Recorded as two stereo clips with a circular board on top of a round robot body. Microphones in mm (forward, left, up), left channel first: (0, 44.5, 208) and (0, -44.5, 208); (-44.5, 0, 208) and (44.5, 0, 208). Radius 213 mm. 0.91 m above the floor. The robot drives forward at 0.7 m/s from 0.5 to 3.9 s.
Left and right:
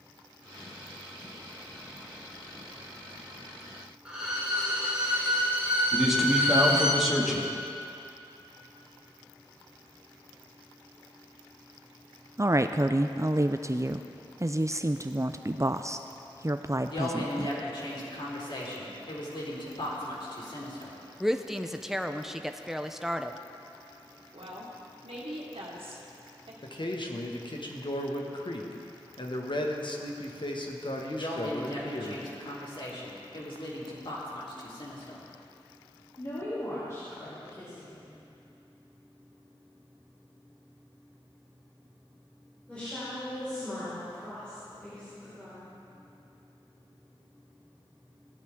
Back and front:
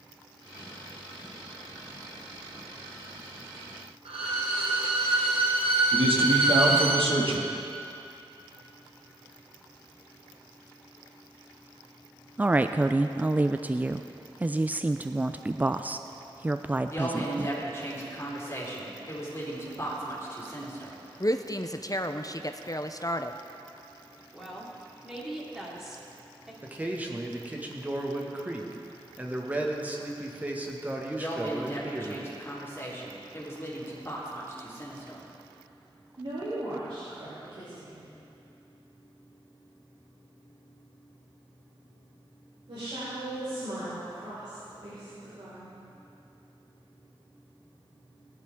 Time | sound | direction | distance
4.0 | a violin | 10° right | 2 m
5.9 | a man speaking | 5° right | 2 m
12.4 | a woman speaking | 60° right | 0.6 m
16.9 | a woman speaking | 120° left | 4 m
21.2 | a woman speaking | 175° right | 0.7 m
24.3 | a woman speaking | 85° right | 2.5 m
26.6 | a man speaking | 70° left | 1.7 m
31.2 | a woman speaking | 115° left | 3.5 m
36.2 | a woman speaking | 35° left | 3 m
42.7 | a woman speaking | 15° left | 5 m